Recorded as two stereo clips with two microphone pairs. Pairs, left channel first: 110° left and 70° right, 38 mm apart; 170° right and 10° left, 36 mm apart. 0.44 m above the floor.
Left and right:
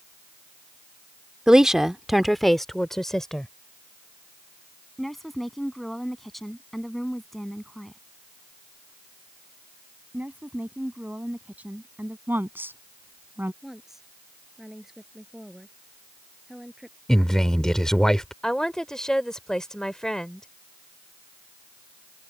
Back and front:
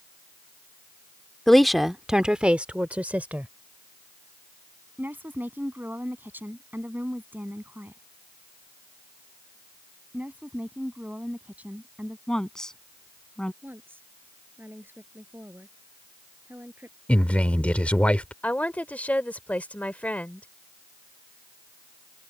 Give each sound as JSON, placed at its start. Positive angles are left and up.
{"t": 1.5, "sound": "a woman speaking", "azimuth_deg": -105}
{"t": 5.0, "sound": "a woman speaking", "azimuth_deg": 25}
{"t": 10.1, "sound": "a woman speaking", "azimuth_deg": -25}
{"t": 12.3, "sound": "a woman speaking", "azimuth_deg": -95}
{"t": 13.6, "sound": "a woman speaking", "azimuth_deg": 10}
{"t": 17.1, "sound": "a man speaking", "azimuth_deg": 175}
{"t": 18.4, "sound": "a woman speaking", "azimuth_deg": 180}